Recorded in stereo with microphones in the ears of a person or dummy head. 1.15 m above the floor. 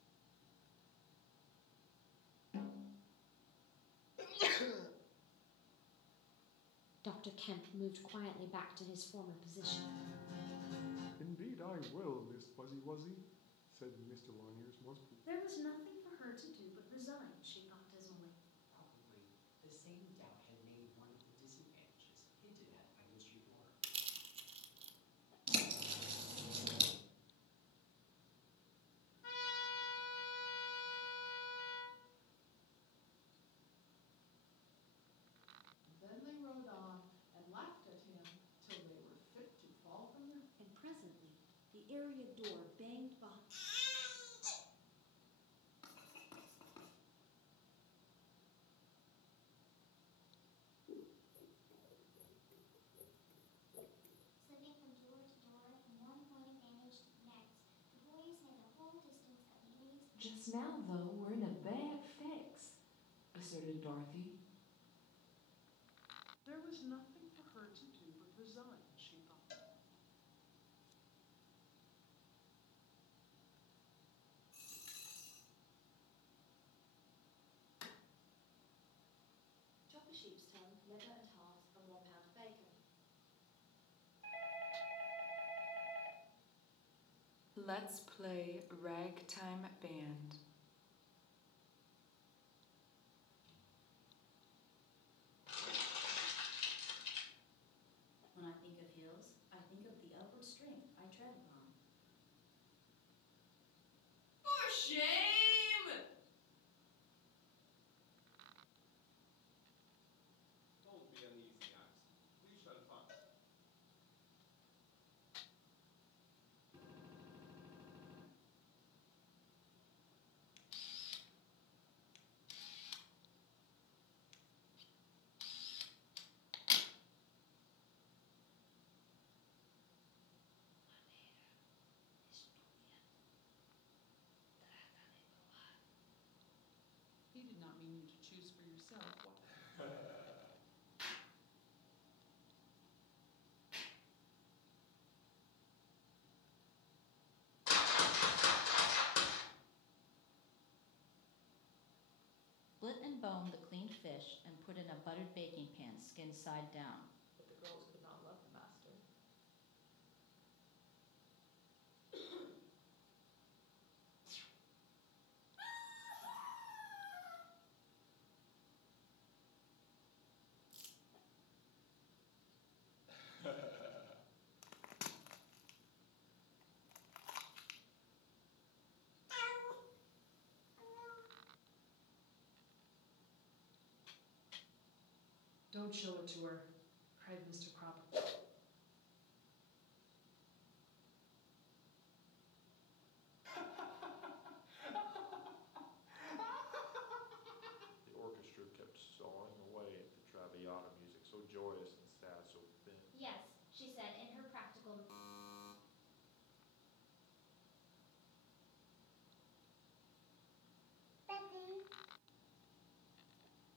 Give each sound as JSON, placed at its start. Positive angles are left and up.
{"t": 2.5, "sound": "a snare drum", "side_deg": 45, "distance_m": 2.5}
{"t": 4.2, "sound": "a sneeze", "side_deg": 45, "distance_m": 1.3}
{"t": 7.0, "sound": "a woman speaking", "side_deg": 35, "distance_m": 0.8}
{"t": 9.6, "sound": "a guitar", "side_deg": 85, "distance_m": 3.0}
{"t": 11.2, "sound": "a man speaking", "side_deg": 10, "distance_m": 0.5}
{"t": 15.3, "sound": "a woman speaking", "side_deg": 55, "distance_m": 2.5}
{"t": 18.7, "sound": "a woman speaking", "side_deg": 85, "distance_m": 4.5}
{"t": 23.8, "sound": "crushing", "side_deg": -35, "distance_m": 0.7}
{"t": 25.5, "sound": "a bird", "side_deg": -30, "distance_m": 1.6}
{"t": 29.2, "sound": "a trumpet", "side_deg": 70, "distance_m": 3.0}
{"t": 35.8, "sound": "a woman speaking", "side_deg": 80, "distance_m": 1.8}
{"t": 40.6, "sound": "a woman speaking", "side_deg": -40, "distance_m": 0.6}
{"t": 43.5, "sound": "a baby crying", "side_deg": 55, "distance_m": 1.9}
{"t": 45.8, "sound": "writing", "side_deg": 25, "distance_m": 1.9}
{"t": 50.9, "sound": "scissors", "side_deg": 45, "distance_m": 0.6}
{"t": 54.4, "sound": "a woman speaking", "side_deg": 30, "distance_m": 4.5}
{"t": 60.1, "sound": "a woman speaking", "side_deg": 40, "distance_m": 1.2}
{"t": 66.5, "sound": "a woman speaking", "side_deg": 10, "distance_m": 1.0}
{"t": 69.5, "sound": "a cowbell", "side_deg": 50, "distance_m": 1.0}
{"t": 74.5, "sound": "a dropped coin", "side_deg": 30, "distance_m": 1.6}
{"t": 77.8, "sound": "a clap", "side_deg": 85, "distance_m": 1.9}
{"t": 79.9, "sound": "a woman speaking", "side_deg": -15, "distance_m": 3.0}
{"t": 84.2, "sound": "a doorbell", "side_deg": -30, "distance_m": 1.2}
{"t": 87.6, "sound": "a woman speaking", "side_deg": 0, "distance_m": 0.9}
{"t": 93.4, "sound": "crumpling", "side_deg": 30, "distance_m": 3.0}
{"t": 98.3, "sound": "a woman speaking", "side_deg": 45, "distance_m": 5.0}
{"t": 104.4, "sound": "a shout", "side_deg": 75, "distance_m": 3.0}
{"t": 110.8, "sound": "a man speaking", "side_deg": 75, "distance_m": 3.0}
{"t": 113.1, "sound": "a cowbell", "side_deg": 40, "distance_m": 1.1}
{"t": 116.7, "sound": "a gunshot", "side_deg": -15, "distance_m": 3.5}
{"t": 120.6, "sound": "a camera shutter", "side_deg": 30, "distance_m": 1.1}
{"t": 126.5, "sound": "a crack", "side_deg": 20, "distance_m": 1.0}
{"t": 130.9, "sound": "whispering", "side_deg": 35, "distance_m": 1.1}
{"t": 137.3, "sound": "a woman speaking", "side_deg": 25, "distance_m": 1.3}
{"t": 139.4, "sound": "laughter", "side_deg": 80, "distance_m": 3.0}
{"t": 141.0, "sound": "an explosion", "side_deg": -10, "distance_m": 1.6}
{"t": 147.7, "sound": "a whoosh", "side_deg": 85, "distance_m": 3.0}
{"t": 152.8, "sound": "a woman speaking", "side_deg": 35, "distance_m": 0.7}
{"t": 157.4, "sound": "a woman speaking", "side_deg": -25, "distance_m": 1.0}
{"t": 162.1, "sound": "a cough", "side_deg": 30, "distance_m": 2.5}
{"t": 164.2, "sound": "a gunshot", "side_deg": 60, "distance_m": 3.0}
{"t": 165.6, "sound": "laughter", "side_deg": 75, "distance_m": 3.5}
{"t": 170.7, "sound": "crumpling", "side_deg": -5, "distance_m": 0.6}
{"t": 173.1, "sound": "laughter", "side_deg": 50, "distance_m": 1.4}
{"t": 174.6, "sound": "a bell", "side_deg": 50, "distance_m": 0.5}
{"t": 179.3, "sound": "a cat meowing", "side_deg": 60, "distance_m": 1.1}
{"t": 185.7, "sound": "a woman speaking", "side_deg": -45, "distance_m": 0.9}
{"t": 188.1, "sound": "a whoosh", "side_deg": 30, "distance_m": 2.5}
{"t": 193.4, "sound": "laughter", "side_deg": 0, "distance_m": 2.5}
{"t": 198.1, "sound": "a man speaking", "side_deg": 45, "distance_m": 1.1}
{"t": 203.1, "sound": "a woman speaking", "side_deg": 30, "distance_m": 2.0}
{"t": 205.1, "sound": "a buzzer", "side_deg": 45, "distance_m": 1.0}
{"t": 211.3, "sound": "a child speaking", "side_deg": -15, "distance_m": 1.0}